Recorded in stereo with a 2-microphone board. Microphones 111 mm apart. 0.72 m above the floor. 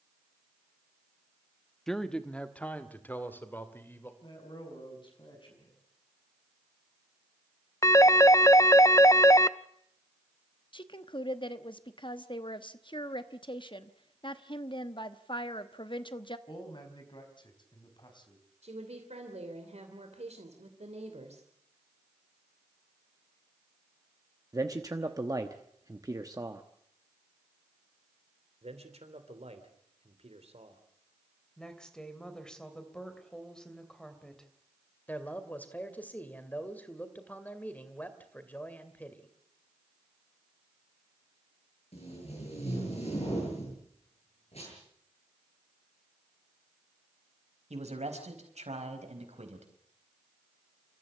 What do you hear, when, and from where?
1.9 s a man speaking: 5° left (ahead or behind), 1.1 m; by 4.1 s 20° left (ahead or behind), 3 m
4.2 s a man speaking: 45° left (ahead or behind), 7 m
7.8 s a phone ringing: 30° left (ahead or behind), 0.5 m
10.7 s a woman speaking: 45° left (ahead or behind), 1.0 m
16.5 s a man speaking: 45° left (ahead or behind), 4 m
18.6 s a woman speaking: 75° right (ahead or behind), 3 m
24.5 s a man speaking: 30° right (ahead or behind), 1.1 m
28.6 s a man speaking: 70° right (ahead or behind), 3 m
31.6 s a woman speaking: 5° left (ahead or behind), 3 m
35.1 s a man speaking: 15° left (ahead or behind), 2.5 m
41.9 s tape being pulled: 65° left (ahead or behind), 8.5 m
47.7 s a man speaking: 80° right, 4.5 m